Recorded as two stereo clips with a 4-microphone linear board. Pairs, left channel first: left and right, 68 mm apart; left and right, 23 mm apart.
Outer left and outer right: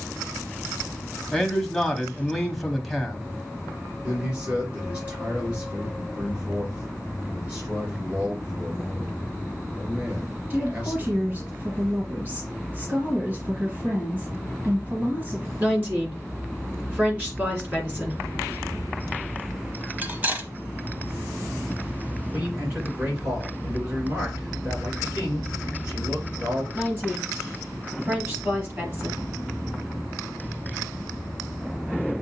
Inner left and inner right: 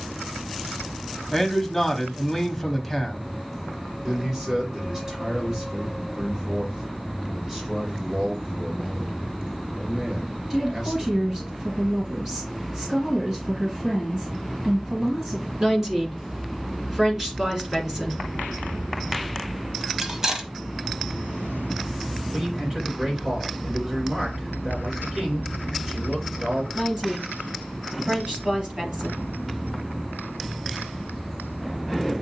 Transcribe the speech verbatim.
Andrews nodded and leaned from the cab. Then he said that his tireless faith would bring forth and strive to walk for a man. A man. She had courtiers for her lovers, scholars for her friends, and philosophers. Nineteen. French spiced venison. When you entered the great hall, it was remarked that, like the king, she looked dull. Nineteen. French spiced venison.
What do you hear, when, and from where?
1.3 s a man speaking: 5° left (ahead or behind), 1.0 m
4.0 s a man speaking: 35° right (ahead or behind), 3.5 m
10.5 s a woman speaking: 30° right (ahead or behind), 1.2 m
15.6 s a woman speaking: 30° right (ahead or behind), 2 m
20.0 s cutlery clinking: 25° right (ahead or behind), 0.8 m
22.3 s a man speaking: 35° right (ahead or behind), 3 m
26.8 s a woman speaking: 30° right (ahead or behind), 3.5 m